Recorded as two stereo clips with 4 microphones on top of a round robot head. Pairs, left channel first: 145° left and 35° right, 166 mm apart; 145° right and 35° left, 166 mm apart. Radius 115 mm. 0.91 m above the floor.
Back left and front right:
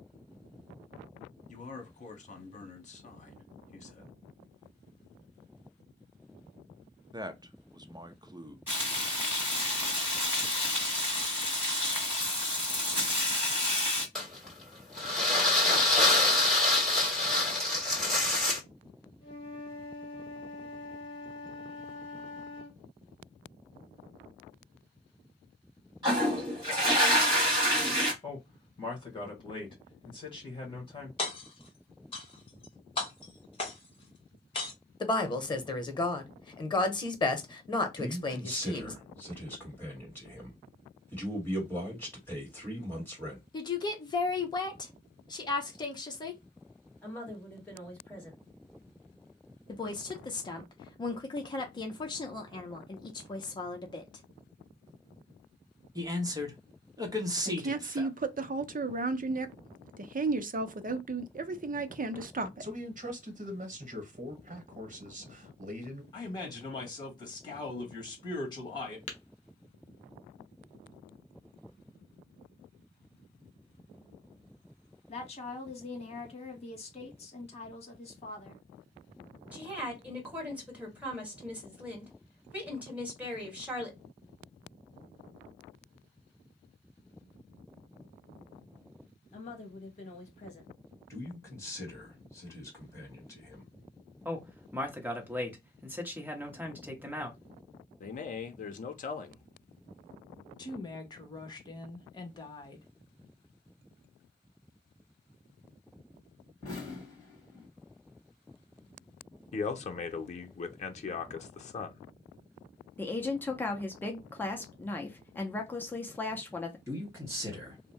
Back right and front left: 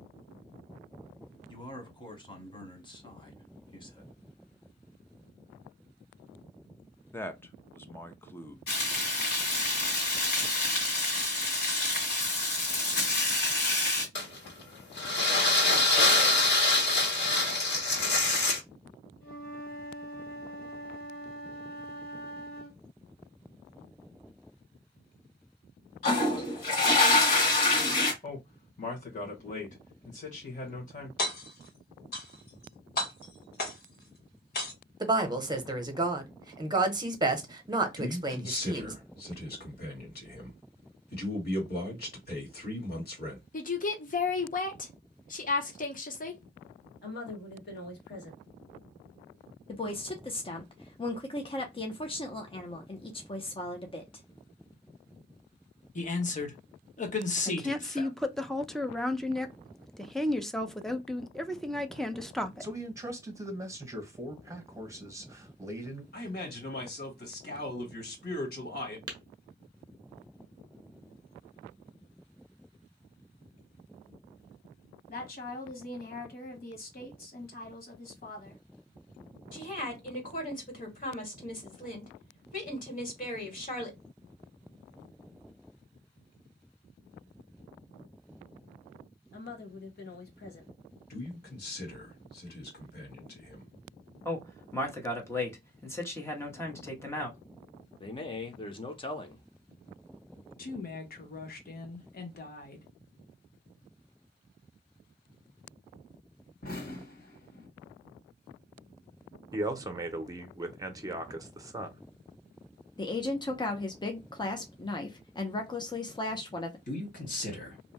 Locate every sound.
1.5 s a man speaking: 165° left, 1.1 m
7.1 s a man speaking: 80° right, 0.6 m
8.7 s frying: 115° right, 2.0 m
14.2 s crumpling: 130° right, 1.6 m
19.2 s a flute: 160° right, 1.5 m
26.0 s a toilet flushing: 100° right, 1.6 m
28.2 s a man speaking: 165° right, 1.3 m
31.2 s hammering: 160° right, 1.8 m
35.0 s a woman speaking: 90° left, 0.8 m
38.0 s a man speaking: 140° right, 1.8 m
43.5 s a woman speaking: 155° right, 0.9 m
47.0 s a woman speaking: 135° right, 1.6 m
49.7 s a woman speaking: 175° right, 0.7 m
56.0 s a man speaking: 105° right, 0.9 m
57.5 s a woman speaking: 55° right, 0.6 m
62.6 s a man speaking: 30° right, 1.2 m
66.1 s a man speaking: 150° right, 1.8 m
69.1 s tapping: 100° left, 0.6 m
75.1 s a woman speaking: 165° right, 1.5 m
79.5 s a woman speaking: 115° right, 1.9 m
89.3 s a woman speaking: 165° right, 1.3 m
91.1 s a man speaking: 145° right, 1.8 m
94.2 s a man speaking: 95° right, 0.9 m
98.0 s a man speaking: 165° left, 0.7 m
100.6 s a woman speaking: 155° right, 1.0 m
106.6 s an explosion: 150° right, 1.9 m
109.5 s a man speaking: 105° left, 0.6 m
113.0 s a woman speaking: 150° right, 0.7 m
116.9 s a man speaking: 110° right, 1.9 m